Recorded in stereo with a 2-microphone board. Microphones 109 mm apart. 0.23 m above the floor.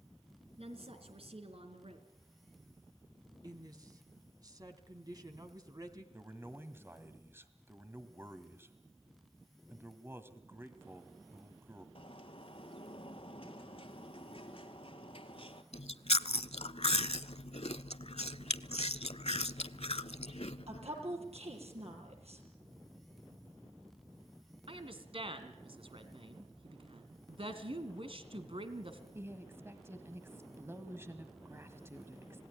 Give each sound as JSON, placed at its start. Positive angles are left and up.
{"t": 0.6, "sound": "a woman speaking", "side_deg": -65, "distance_m": 3.5}
{"t": 3.4, "sound": "a woman speaking", "side_deg": -35, "distance_m": 1.6}
{"t": 6.1, "sound": "a man speaking", "side_deg": -20, "distance_m": 1.8}
{"t": 11.9, "sound": "a bird", "side_deg": 60, "distance_m": 1.6}
{"t": 15.7, "sound": "chewing", "side_deg": 70, "distance_m": 0.5}
{"t": 20.7, "sound": "a woman speaking", "side_deg": -70, "distance_m": 6.0}
{"t": 24.7, "sound": "a woman speaking", "side_deg": -55, "distance_m": 1.8}
{"t": 29.1, "sound": "a woman speaking", "side_deg": -25, "distance_m": 1.2}